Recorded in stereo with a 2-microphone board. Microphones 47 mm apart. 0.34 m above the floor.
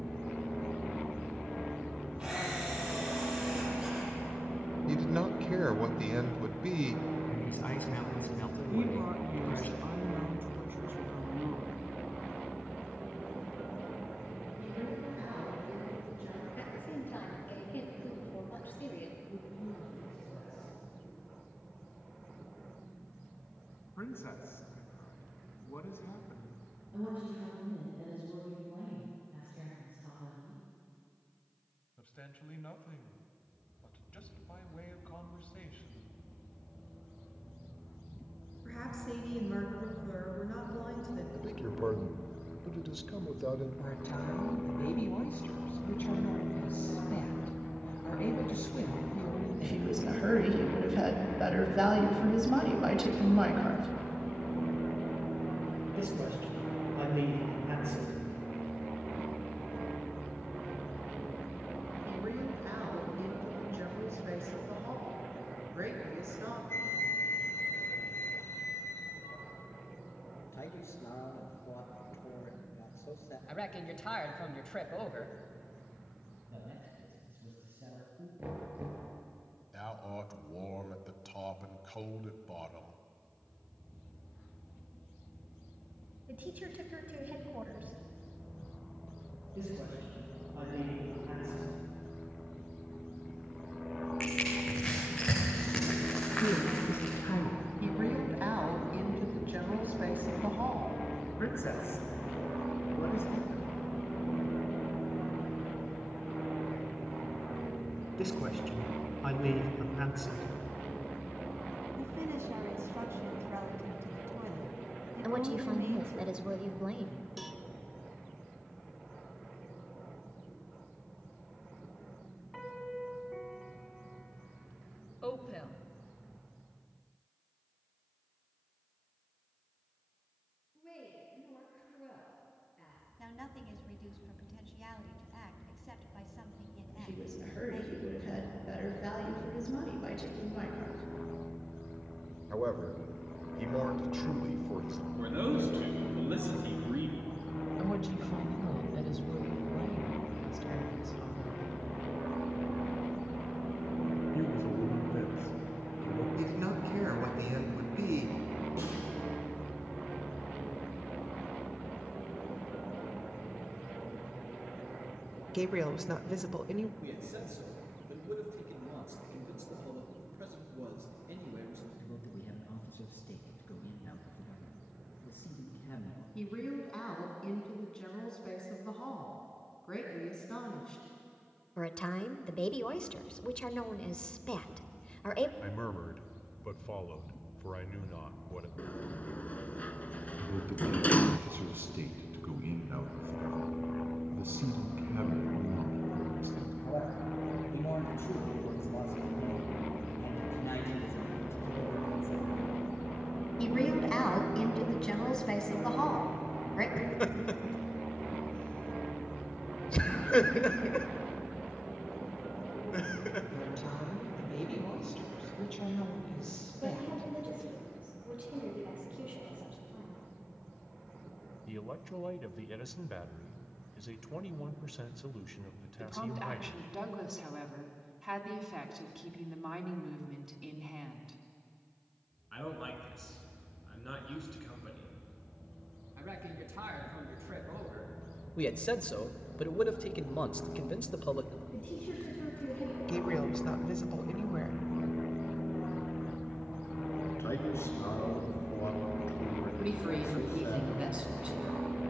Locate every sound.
2.2 s a camera shutter: 20° right (ahead or behind), 10 m
4.9 s a man speaking: 20° right (ahead or behind), 0.8 m
7.3 s a man speaking: 35° left (ahead or behind), 3 m
8.7 s a woman speaking: 50° right (ahead or behind), 2.5 m
14.6 s a woman speaking: 55° right (ahead or behind), 7 m
16.6 s a woman speaking: 40° left (ahead or behind), 8.5 m
19.2 s a man speaking: 15° left (ahead or behind), 8 m
24.0 s a man speaking: 60° left (ahead or behind), 3 m
26.9 s a woman speaking: 40° right (ahead or behind), 8 m
32.0 s a man speaking: 30° left (ahead or behind), 2.5 m
38.6 s a woman speaking: 5° left (ahead or behind), 4 m
41.3 s a man speaking: 5° right (ahead or behind), 1.2 m
43.8 s a woman speaking: 50° left (ahead or behind), 1.6 m
49.6 s a woman speaking: 10° right (ahead or behind), 2 m
56.0 s a man speaking: 65° right (ahead or behind), 7 m
62.0 s a woman speaking: 65° right (ahead or behind), 5.5 m
66.7 s a flute: 70° left (ahead or behind), 2.5 m
70.5 s a man speaking: 80° left, 4.5 m
73.5 s a man speaking: 15° left (ahead or behind), 1.5 m
76.5 s a man speaking: 60° right (ahead or behind), 6.5 m
78.4 s knocking: 45° right (ahead or behind), 6.5 m
79.7 s a man speaking: centre (ahead or behind), 1.7 m
86.3 s a woman speaking: 35° right (ahead or behind), 2.5 m
89.5 s a man speaking: 65° right (ahead or behind), 9.5 m
94.2 s crushing: 10° left (ahead or behind), 9.5 m
96.4 s a woman speaking: 60° left (ahead or behind), 4.5 m
97.8 s a woman speaking: 40° right (ahead or behind), 2.5 m
101.4 s a man speaking: 60° left (ahead or behind), 5.5 m
108.2 s a man speaking: 5° right (ahead or behind), 2.5 m
112.0 s a woman speaking: 65° right (ahead or behind), 2.5 m
115.2 s a woman speaking: 20° right (ahead or behind), 1.7 m
117.4 s a cowbell: 5° right (ahead or behind), 0.9 m
122.5 s a piano: 5° left (ahead or behind), 2 m
125.2 s a woman speaking: 15° left (ahead or behind), 1.5 m
130.8 s a woman speaking: 15° left (ahead or behind), 5.5 m
133.2 s a woman speaking: centre (ahead or behind), 2.5 m
137.0 s a woman speaking: 5° left (ahead or behind), 7 m
142.5 s a man speaking: 10° right (ahead or behind), 1.5 m
145.2 s a man speaking: 55° right (ahead or behind), 5 m
147.8 s a woman speaking: 5° right (ahead or behind), 1.6 m
154.3 s a man speaking: 75° left (ahead or behind), 3.5 m
156.4 s a man speaking: 75° right (ahead or behind), 4 m
158.8 s a snare drum: 85° right, 7 m
165.5 s a woman speaking: 10° right (ahead or behind), 0.8 m
167.0 s a man speaking: 65° right (ahead or behind), 4.5 m
172.0 s a man speaking: 65° left (ahead or behind), 3 m
176.3 s a woman speaking: 15° left (ahead or behind), 3 m
181.8 s a woman speaking: 20° left (ahead or behind), 1.2 m
185.6 s a man speaking: 20° left (ahead or behind), 0.9 m
188.8 s a sliding door: 35° left (ahead or behind), 0.7 m
190.4 s a man speaking: 55° right (ahead or behind), 2.5 m
196.8 s a man speaking: 65° left (ahead or behind), 6 m
203.6 s a woman speaking: 15° left (ahead or behind), 3 m
207.0 s laughter: 25° left (ahead or behind), 1.6 m
213.5 s a woman speaking: 15° left (ahead or behind), 8 m
216.8 s a woman speaking: 35° right (ahead or behind), 8 m
221.7 s a man speaking: 5° left (ahead or behind), 1.1 m
226.0 s a woman speaking: 10° right (ahead or behind), 2.5 m
232.5 s a man speaking: 5° left (ahead or behind), 4.5 m
236.2 s a man speaking: 65° right (ahead or behind), 3.5 m
238.6 s a man speaking: 30° left (ahead or behind), 0.9 m
241.7 s a woman speaking: 30° left (ahead or behind), 3.5 m
243.1 s a woman speaking: 20° left (ahead or behind), 1.6 m
247.4 s a man speaking: 70° left (ahead or behind), 5 m
249.8 s a man speaking: 25° right (ahead or behind), 4.5 m